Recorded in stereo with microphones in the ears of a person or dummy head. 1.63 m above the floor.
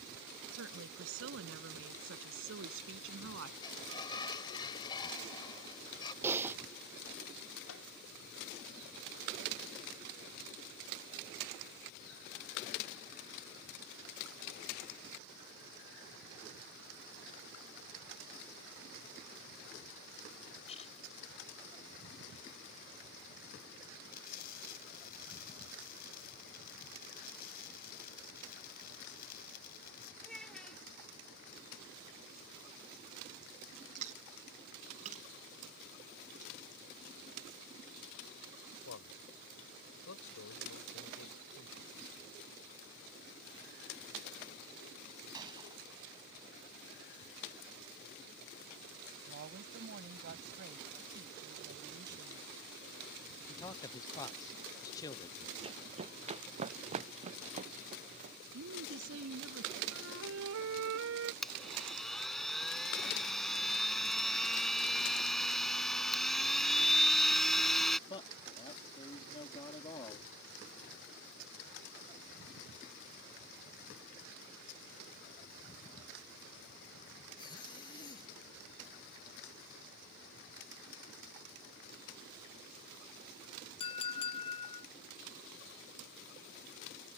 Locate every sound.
0.5 s a woman speaking: 75° right (ahead or behind)
3.6 s a sliding door: 25° left (ahead or behind)
6.2 s typing on a keyboard: 10° right (ahead or behind)
7.7 s a microwave: 80° left
20.7 s a splash: 35° left (ahead or behind)
24.1 s frying: 55° left (ahead or behind)
30.2 s a child speaking: 5° left (ahead or behind)
34.0 s chewing: 40° right (ahead or behind)
38.9 s a man speaking: 80° left
45.3 s a gunshot: 25° right (ahead or behind)
49.3 s a woman speaking: 55° right (ahead or behind)
53.5 s a man speaking: 20° left (ahead or behind)
55.6 s running footsteps: 30° right (ahead or behind); by 58.3 s 40° right (ahead or behind)
58.5 s a woman speaking: 70° right (ahead or behind)
59.9 s a flute: 80° right
61.4 s a blender: centre (ahead or behind)
68.1 s a man speaking: 30° left (ahead or behind)
77.4 s a zipper: 30° left (ahead or behind)
83.8 s a clink: 35° left (ahead or behind)